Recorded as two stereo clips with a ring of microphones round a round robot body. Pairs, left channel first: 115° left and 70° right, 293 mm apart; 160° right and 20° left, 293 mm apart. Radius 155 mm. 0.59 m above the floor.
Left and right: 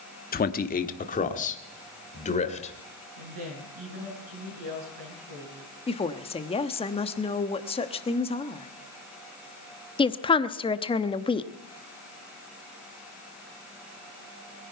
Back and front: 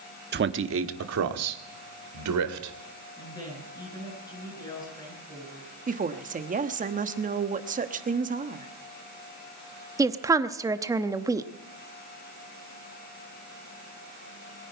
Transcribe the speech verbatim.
twenty-eight across. Drift. And then, even as Jimmy Dale sprang forward... Before I say yes, I must know what such things are. He has promised to return in a week.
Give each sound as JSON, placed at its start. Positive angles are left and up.
{"t": 0.3, "sound": "a man speaking", "azimuth_deg": 65, "distance_m": 1.0}
{"t": 3.2, "sound": "a woman speaking", "azimuth_deg": -80, "distance_m": 8.5}
{"t": 5.9, "sound": "a woman speaking", "azimuth_deg": 60, "distance_m": 1.2}
{"t": 10.0, "sound": "a woman speaking", "azimuth_deg": 80, "distance_m": 0.8}